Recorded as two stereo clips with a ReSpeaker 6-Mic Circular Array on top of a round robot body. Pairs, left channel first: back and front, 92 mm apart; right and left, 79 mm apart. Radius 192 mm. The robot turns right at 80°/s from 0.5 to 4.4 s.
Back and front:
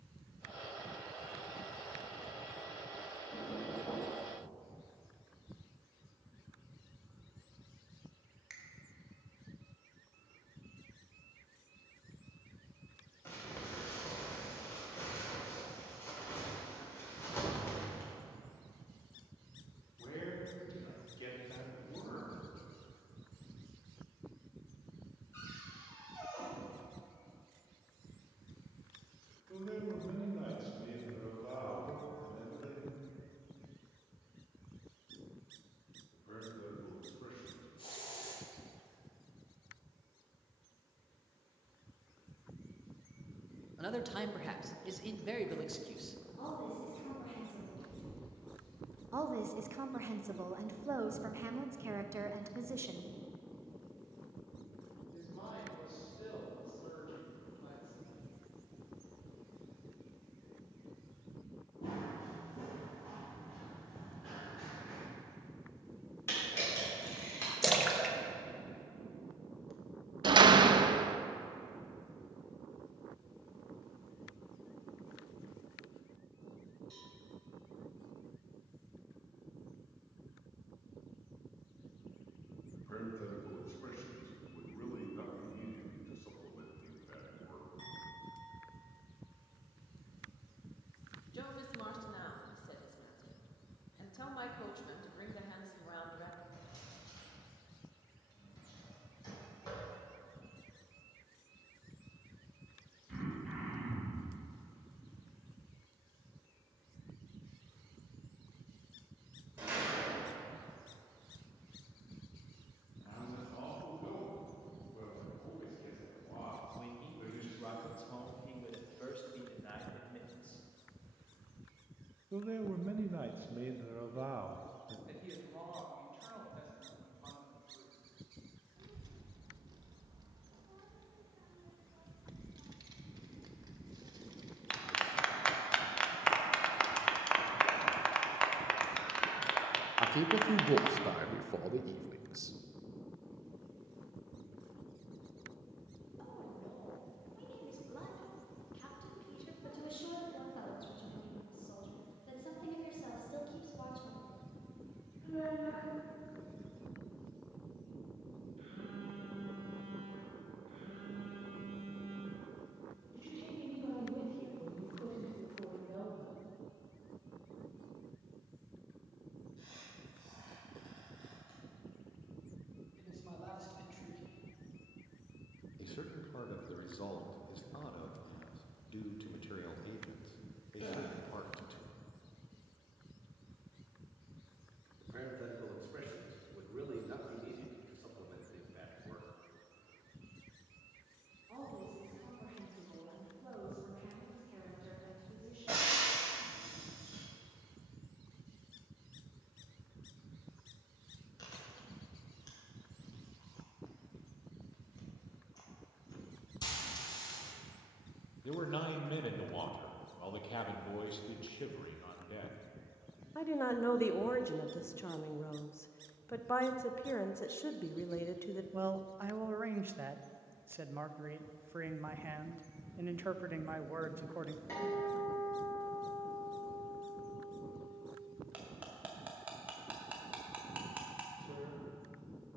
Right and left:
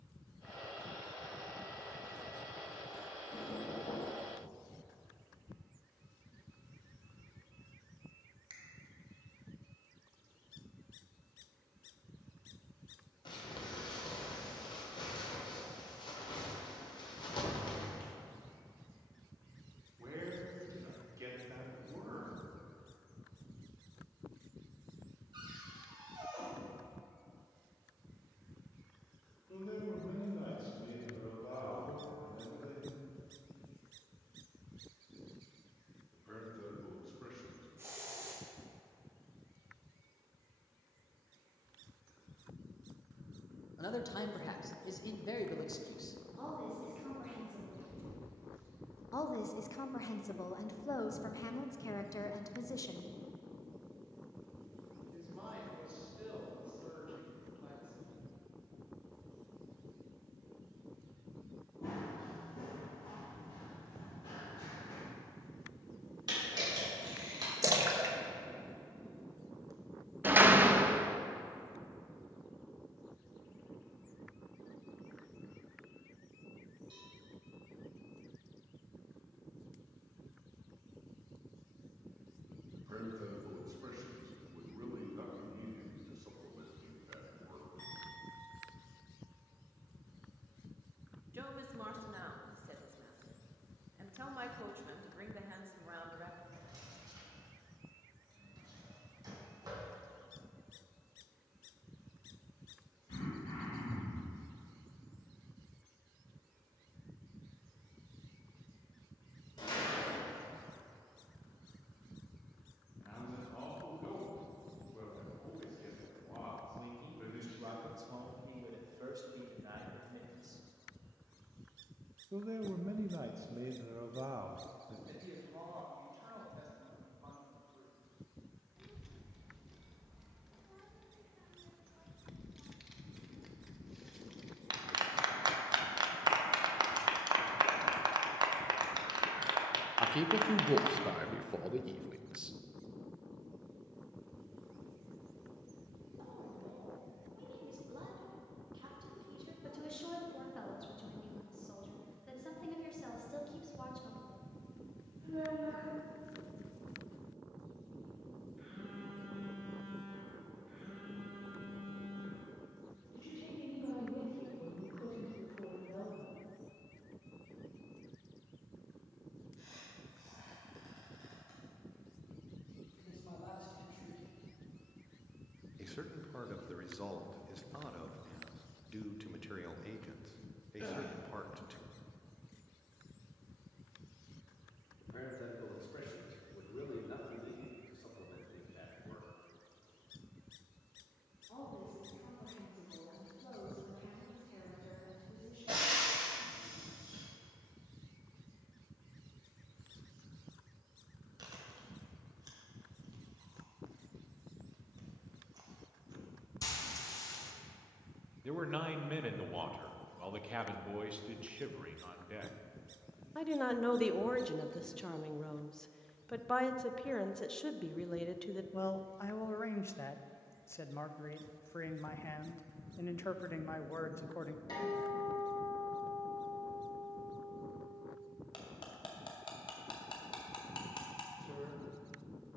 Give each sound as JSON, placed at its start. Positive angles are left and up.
{"t": 3.3, "sound": "knocking", "azimuth_deg": -160, "distance_m": 1.0}
{"t": 8.5, "sound": "a finger snap", "azimuth_deg": 85, "distance_m": 1.1}
{"t": 13.2, "sound": "crumpling", "azimuth_deg": -115, "distance_m": 1.1}
{"t": 20.0, "sound": "a man speaking", "azimuth_deg": 140, "distance_m": 2.0}
{"t": 25.3, "sound": "a cupboard door", "azimuth_deg": 115, "distance_m": 1.8}
{"t": 29.5, "sound": "a man speaking", "azimuth_deg": -90, "distance_m": 3.0}
{"t": 31.9, "sound": "a piano", "azimuth_deg": -95, "distance_m": 0.7}
{"t": 36.1, "sound": "a man speaking", "azimuth_deg": -175, "distance_m": 2.5}
{"t": 37.8, "sound": "a hiss", "azimuth_deg": 150, "distance_m": 1.0}
{"t": 43.8, "sound": "a man speaking", "azimuth_deg": -85, "distance_m": 0.9}
{"t": 46.4, "sound": "a woman speaking", "azimuth_deg": 170, "distance_m": 2.0}
{"t": 47.8, "sound": "a child speaking", "azimuth_deg": 150, "distance_m": 2.5}
{"t": 49.1, "sound": "a woman speaking", "azimuth_deg": -55, "distance_m": 0.6}
{"t": 55.1, "sound": "a woman speaking", "azimuth_deg": 165, "distance_m": 3.0}
{"t": 61.8, "sound": "running footsteps", "azimuth_deg": -140, "distance_m": 1.0}
{"t": 66.3, "sound": "a camera shutter", "azimuth_deg": 120, "distance_m": 3.0}
{"t": 67.6, "sound": "a splash", "azimuth_deg": 90, "distance_m": 1.1}
{"t": 70.2, "sound": "a door slam", "azimuth_deg": 25, "distance_m": 0.5}
{"t": 76.9, "sound": "a cowbell", "azimuth_deg": 95, "distance_m": 2.5}
{"t": 82.7, "sound": "a man speaking", "azimuth_deg": 120, "distance_m": 1.8}
{"t": 87.8, "sound": "a clink", "azimuth_deg": -145, "distance_m": 3.0}
{"t": 91.3, "sound": "a woman speaking", "azimuth_deg": 150, "distance_m": 1.0}
{"t": 96.5, "sound": "a drawer", "azimuth_deg": 130, "distance_m": 2.0}
{"t": 103.1, "sound": "throat clearing", "azimuth_deg": -90, "distance_m": 1.9}
{"t": 109.6, "sound": "a door slam", "azimuth_deg": -70, "distance_m": 2.5}
{"t": 113.0, "sound": "a man speaking", "azimuth_deg": -160, "distance_m": 1.7}
{"t": 116.7, "sound": "a man speaking", "azimuth_deg": 110, "distance_m": 1.6}
{"t": 122.3, "sound": "a man speaking", "azimuth_deg": 60, "distance_m": 0.6}
{"t": 125.1, "sound": "a woman speaking", "azimuth_deg": 70, "distance_m": 1.4}
{"t": 128.8, "sound": "a child speaking", "azimuth_deg": 5, "distance_m": 0.7}
{"t": 134.7, "sound": "a clap", "azimuth_deg": 100, "distance_m": 0.7}
{"t": 140.0, "sound": "a man speaking", "azimuth_deg": 20, "distance_m": 0.6}
{"t": 146.2, "sound": "a woman speaking", "azimuth_deg": 105, "distance_m": 2.0}
{"t": 149.6, "sound": "a woman speaking", "azimuth_deg": -170, "distance_m": 2.0}
{"t": 155.2, "sound": "a child speaking", "azimuth_deg": 115, "distance_m": 2.5}
{"t": 158.6, "sound": "a phone buzzing", "azimuth_deg": 5, "distance_m": 0.7}
{"t": 163.1, "sound": "a woman speaking", "azimuth_deg": -55, "distance_m": 1.8}
{"t": 169.6, "sound": "a squeak", "azimuth_deg": -140, "distance_m": 2.0}
{"t": 173.0, "sound": "a man speaking", "azimuth_deg": -90, "distance_m": 2.0}
{"t": 175.8, "sound": "a man speaking", "azimuth_deg": 180, "distance_m": 0.8}
{"t": 180.8, "sound": "a gasp", "azimuth_deg": -165, "distance_m": 0.8}
{"t": 185.0, "sound": "a man speaking", "azimuth_deg": -70, "distance_m": 1.7}
{"t": 191.5, "sound": "a woman speaking", "azimuth_deg": -70, "distance_m": 1.8}
{"t": 195.7, "sound": "frying", "azimuth_deg": 65, "distance_m": 0.5}
{"t": 201.4, "sound": "chewing", "azimuth_deg": 130, "distance_m": 0.7}
{"t": 206.6, "sound": "frying", "azimuth_deg": -135, "distance_m": 0.8}
{"t": 208.4, "sound": "a man speaking", "azimuth_deg": 165, "distance_m": 0.8}
{"t": 213.3, "sound": "a woman speaking", "azimuth_deg": -165, "distance_m": 0.6}
{"t": 218.7, "sound": "a man speaking", "azimuth_deg": -55, "distance_m": 0.6}
{"t": 224.7, "sound": "a guitar", "azimuth_deg": -120, "distance_m": 2.5}
{"t": 228.5, "sound": "cutlery clinking", "azimuth_deg": -75, "distance_m": 0.9}
{"t": 231.4, "sound": "a man speaking", "azimuth_deg": 5, "distance_m": 1.1}